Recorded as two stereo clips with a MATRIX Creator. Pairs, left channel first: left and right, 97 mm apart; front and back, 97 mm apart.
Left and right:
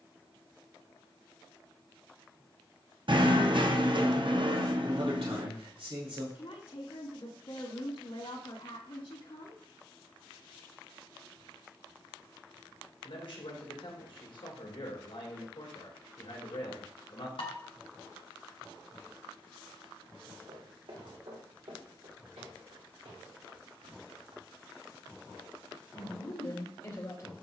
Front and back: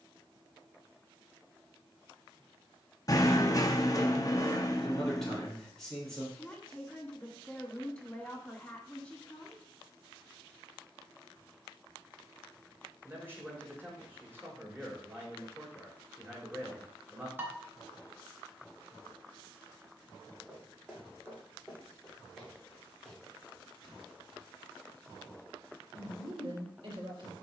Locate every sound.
3.1 s knocking: 55° right, 0.6 m
4.8 s a man speaking: 85° right, 3.5 m
6.3 s a woman speaking: 80° left, 2 m
13.0 s a man speaking: 110° left, 3 m
17.4 s dishes clattering: 110° left, 1.4 m
20.5 s footsteps: 100° right, 3.5 m; by 24.4 s 80° right, 6.5 m
25.9 s a woman speaking: 150° left, 3.5 m